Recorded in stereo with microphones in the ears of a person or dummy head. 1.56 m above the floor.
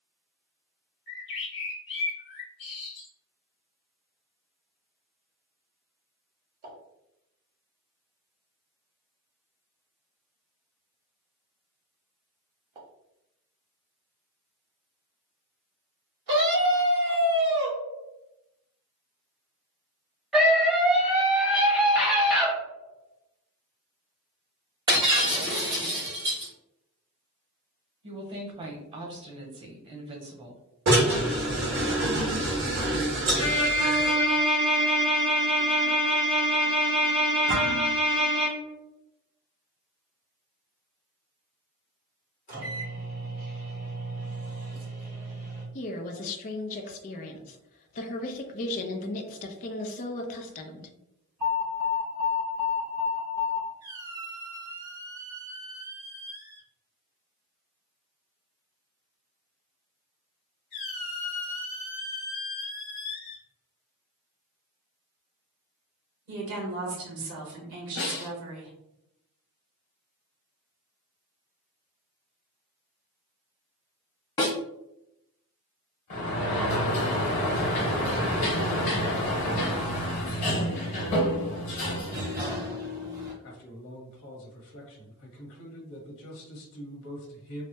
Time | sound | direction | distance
1.1 | a bird | 30° left (ahead or behind) | 1.2 m
6.6 | a pop | 50° right (ahead or behind) | 1.7 m
12.8 | a pop | 25° right (ahead or behind) | 0.9 m
16.3 | a scream | 65° right (ahead or behind) | 1.5 m
20.3 | a scream | centre (ahead or behind) | 1.0 m
24.9 | breaking glass | 20° right (ahead or behind) | 1.1 m
28.0 | a woman speaking | 30° right (ahead or behind) | 0.7 m
30.9 | a drill | 55° right (ahead or behind) | 1.7 m
33.4 | a violin | 70° right (ahead or behind) | 1.0 m
37.5 | dishes clattering | 30° right (ahead or behind) | 0.8 m
42.5 | a microwave | 45° right (ahead or behind) | 1.2 m
45.8 | a woman speaking | 40° left (ahead or behind) | 0.5 m
51.4 | an alarm | 80° right | 2.0 m
53.8 | a squeak | 20° right (ahead or behind) | 0.6 m
60.7 | a squeak | 45° left (ahead or behind) | 1.5 m
66.3 | a woman speaking | 75° right (ahead or behind) | 1.4 m
68.0 | a snare drum | 50° left (ahead or behind) | 0.9 m
74.4 | a snare drum | 20° left (ahead or behind) | 0.9 m
76.1 | a sliding door | 45° left (ahead or behind) | 1.3 m
82.1 | a sliding door | 15° right (ahead or behind) | 0.8 m
83.4 | a man speaking | 65° left (ahead or behind) | 1.1 m